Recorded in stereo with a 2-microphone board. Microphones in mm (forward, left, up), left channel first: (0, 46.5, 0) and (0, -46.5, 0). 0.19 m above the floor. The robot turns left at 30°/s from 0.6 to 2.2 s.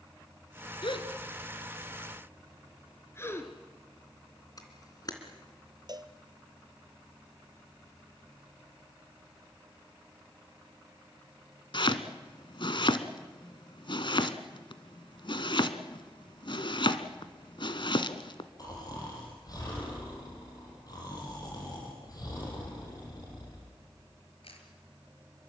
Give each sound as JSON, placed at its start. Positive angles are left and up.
{"t": 0.8, "sound": "a gasp", "side_deg": 60, "distance_m": 2.0}
{"t": 4.6, "sound": "a camera shutter", "side_deg": 40, "distance_m": 3.0}
{"t": 5.9, "sound": "a cowbell", "side_deg": -45, "distance_m": 1.3}
{"t": 11.7, "sound": "chopping", "side_deg": 55, "distance_m": 1.2}
{"t": 18.6, "sound": "snoring", "side_deg": 40, "distance_m": 7.0}
{"t": 24.4, "sound": "a camera shutter", "side_deg": 70, "distance_m": 4.0}